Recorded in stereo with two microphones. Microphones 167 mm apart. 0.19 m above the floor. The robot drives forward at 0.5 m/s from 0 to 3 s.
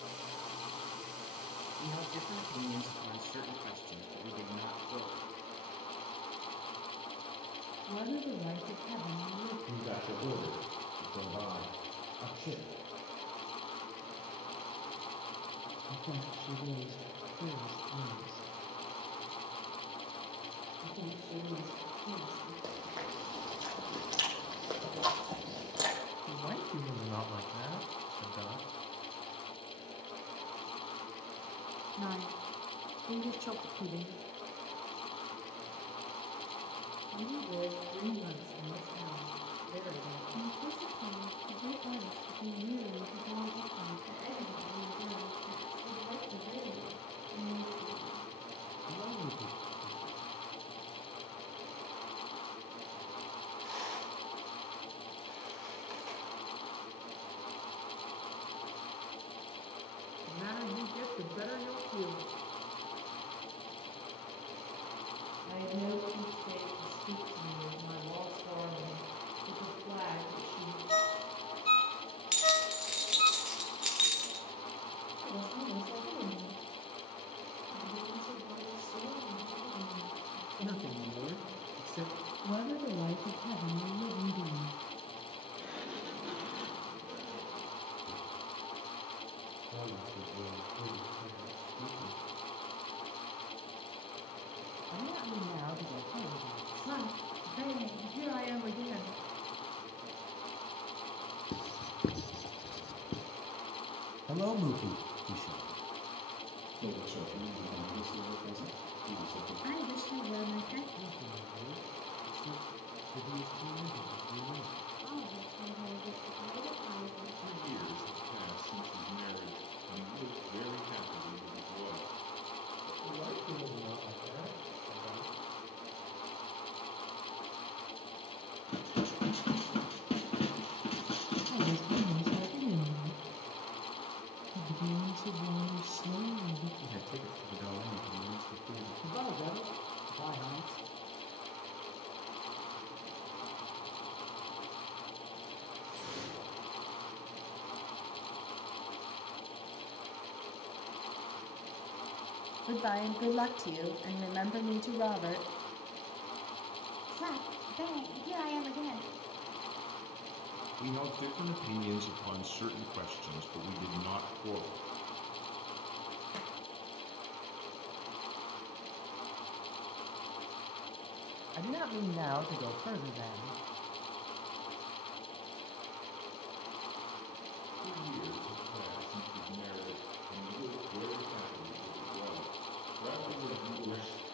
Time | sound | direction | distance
1.8 | a man speaking | 55° right (ahead or behind) | 2 m
7.9 | a woman speaking | 40° left (ahead or behind) | 1.7 m
9.7 | a man speaking | 25° right (ahead or behind) | 3.5 m
15.9 | a woman speaking | 30° left (ahead or behind) | 3 m
20.8 | a woman speaking | 85° right | 8 m
22.6 | chewing | 25° right (ahead or behind) | 3 m
26.3 | a man speaking | centre (ahead or behind) | 1.3 m
32.0 | a woman speaking | 15° right (ahead or behind) | 1.5 m
37.1 | a woman speaking | 40° right (ahead or behind) | 8 m
40.3 | a woman speaking | 35° right (ahead or behind) | 1.4 m
44.1 | a woman speaking | 60° right (ahead or behind) | 5.5 m
48.9 | a man speaking | 10° right (ahead or behind) | 2 m
53.6 | a rattle | 20° right (ahead or behind) | 9 m
60.3 | a woman speaking | 15° left (ahead or behind) | 1.9 m
65.5 | a woman speaking | 60° right (ahead or behind) | 5.5 m
70.9 | a ringtone | 40° left (ahead or behind) | 0.6 m
72.3 | keys jangling | 5° right (ahead or behind) | 3 m
75.2 | a woman speaking | 10° right (ahead or behind) | 5.5 m
80.6 | a man speaking | 5° right (ahead or behind) | 2 m
82.4 | a woman speaking | 30° left (ahead or behind) | 1.6 m
85.5 | a sliding door | 5° right (ahead or behind) | 2.5 m
89.7 | a man speaking | 20° right (ahead or behind) | 7.5 m
94.9 | a man speaking | 35° right (ahead or behind) | 1.3 m
96.7 | a woman speaking | 10° right (ahead or behind) | 3 m
101.5 | writing | 85° left | 0.6 m
104.3 | a man speaking | 20° right (ahead or behind) | 1.3 m
106.8 | a man speaking | 75° right (ahead or behind) | 8 m
109.6 | a woman speaking | 60° left (ahead or behind) | 3.5 m
111.0 | a man speaking | 15° right (ahead or behind) | 2 m
115.0 | a woman speaking | 5° right (ahead or behind) | 2.5 m
117.4 | a man speaking | 50° right (ahead or behind) | 2.5 m
123.0 | a man speaking | 45° right (ahead or behind) | 6.5 m
128.7 | dishes clattering | 35° left (ahead or behind) | 1.3 m
131.5 | a woman speaking | 45° right (ahead or behind) | 1.8 m
136.8 | a man speaking | 5° right (ahead or behind) | 2.5 m
139.0 | a man speaking | 30° left (ahead or behind) | 3 m
145.8 | dripping | 35° right (ahead or behind) | 9.5 m
152.7 | a woman speaking | 15° left (ahead or behind) | 1.2 m
157.1 | a woman speaking | 5° left (ahead or behind) | 1.5 m
160.8 | a man speaking | 40° right (ahead or behind) | 1.6 m
166.3 | chopping | 25° right (ahead or behind) | 4.5 m
171.6 | a man speaking | 25° right (ahead or behind) | 1.0 m
177.8 | a man speaking | 65° right (ahead or behind) | 5.5 m
183.0 | a man speaking | 45° right (ahead or behind) | 5 m